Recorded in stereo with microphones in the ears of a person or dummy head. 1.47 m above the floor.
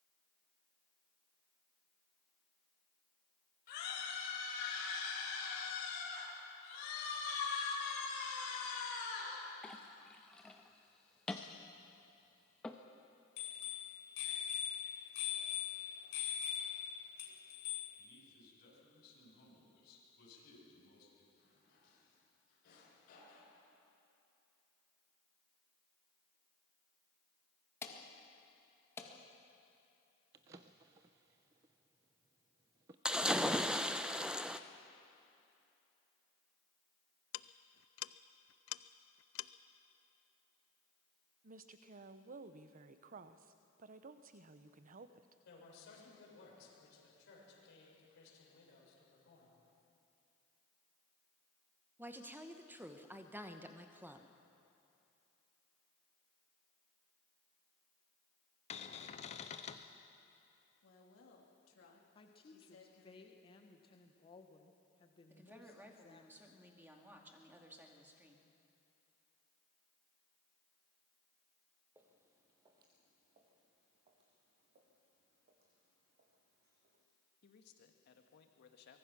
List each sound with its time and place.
3.7 s a scream: 55° left (ahead or behind), 6 m; by 9.5 s 45° left (ahead or behind), 14.5 m
9.6 s a clink: 5° left (ahead or behind), 0.8 m
13.4 s a bicycle bell: 75° left (ahead or behind), 9.5 m
18.0 s a man speaking: 55° left (ahead or behind), 9 m
21.3 s a drawer: 50° left (ahead or behind), 10 m
27.8 s an alarm: 15° left (ahead or behind), 2.0 m
30.3 s a drawer: 20° right (ahead or behind), 0.5 m
33.0 s a splash: 5° right (ahead or behind), 0.7 m
37.3 s ticking: 75° left (ahead or behind), 0.5 m
41.4 s a woman speaking: 45° right (ahead or behind), 0.9 m
45.5 s a man speaking: 70° left (ahead or behind), 7 m
52.0 s a woman speaking: 15° right (ahead or behind), 1.1 m
58.7 s a cupboard door: 40° left (ahead or behind), 0.9 m
60.8 s a woman speaking: 80° left, 3 m
62.1 s a woman speaking: 35° left (ahead or behind), 1.5 m
65.3 s a woman speaking: 15° right (ahead or behind), 2.5 m
72.0 s footsteps: 10° right (ahead or behind), 1.9 m; by 77.0 s 50° right (ahead or behind), 4 m
77.4 s a man speaking: 65° left (ahead or behind), 1.7 m